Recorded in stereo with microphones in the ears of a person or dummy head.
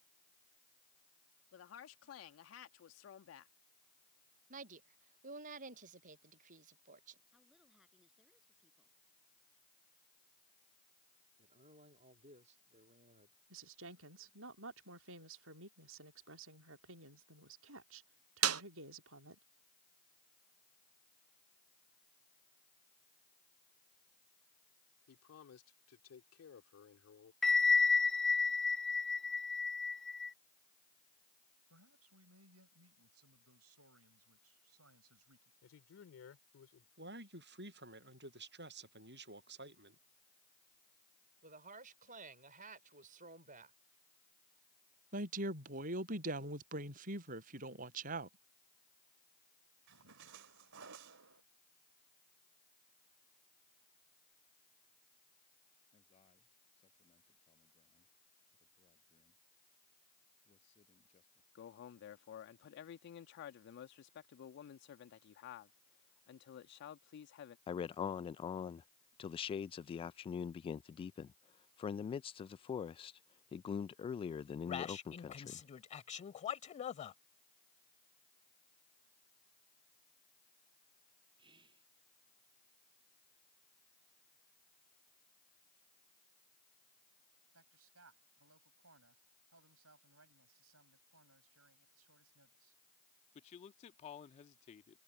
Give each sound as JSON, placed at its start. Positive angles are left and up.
{"t": 1.5, "sound": "a woman speaking", "side_deg": 75}
{"t": 4.5, "sound": "a woman speaking", "side_deg": -45}
{"t": 7.3, "sound": "a woman speaking", "side_deg": -5}
{"t": 11.4, "sound": "a man speaking", "side_deg": -40}
{"t": 13.5, "sound": "a woman speaking", "side_deg": -75}
{"t": 18.4, "sound": "a clap", "side_deg": -80}
{"t": 25.1, "sound": "a man speaking", "side_deg": 80}
{"t": 27.4, "sound": "a bell", "side_deg": 5}
{"t": 31.7, "sound": "a man speaking", "side_deg": -90}
{"t": 35.6, "sound": "a man speaking", "side_deg": 85}
{"t": 37.0, "sound": "a man speaking", "side_deg": -55}
{"t": 41.4, "sound": "a woman speaking", "side_deg": -45}
{"t": 45.1, "sound": "a woman speaking", "side_deg": -45}
{"t": 49.9, "sound": "a splash", "side_deg": -65}
{"t": 55.9, "sound": "a man speaking", "side_deg": 35}
{"t": 61.5, "sound": "a man speaking", "side_deg": 65}
{"t": 67.7, "sound": "a man speaking", "side_deg": 30}
{"t": 74.7, "sound": "a man speaking", "side_deg": 40}
{"t": 81.4, "sound": "whispering", "side_deg": -25}
{"t": 87.5, "sound": "a man speaking", "side_deg": -80}
{"t": 93.3, "sound": "a man speaking", "side_deg": 40}